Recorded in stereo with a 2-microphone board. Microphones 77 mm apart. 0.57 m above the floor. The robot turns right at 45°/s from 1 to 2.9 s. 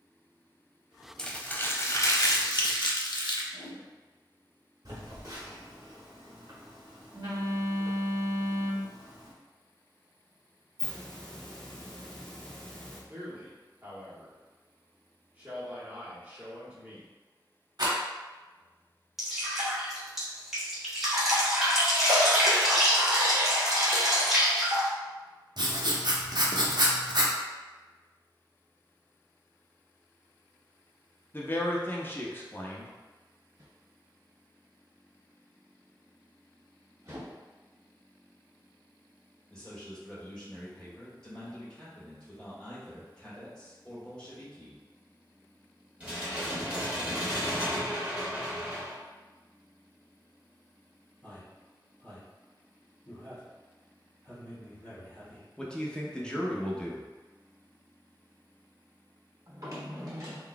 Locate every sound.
1.2 s crumpling: 10° left, 0.7 m; by 3.4 s 85° left, 0.7 m
3.5 s a whoosh: 20° left (ahead or behind), 0.6 m
4.8 s a phone buzzing: 50° right (ahead or behind), 1.0 m
10.8 s a hiss: 10° left (ahead or behind), 0.9 m
13.1 s a man speaking: 20° right (ahead or behind), 1.4 m
17.8 s a rattle: 55° right (ahead or behind), 1.1 m
19.2 s dripping: 5° right (ahead or behind), 1.6 m
25.6 s writing: 60° right (ahead or behind), 0.7 m
31.3 s a woman speaking: 25° left (ahead or behind), 0.6 m
33.6 s a whoosh: 45° right (ahead or behind), 1.2 m
37.1 s a whoosh: 35° right (ahead or behind), 1.3 m
39.5 s a man speaking: 10° left (ahead or behind), 1.8 m
46.0 s dishes clattering: 15° right (ahead or behind), 1.5 m
51.2 s a man speaking: 25° left (ahead or behind), 1.9 m
55.6 s a man speaking: 10° left (ahead or behind), 0.6 m
59.5 s a drawer: 45° right (ahead or behind), 1.0 m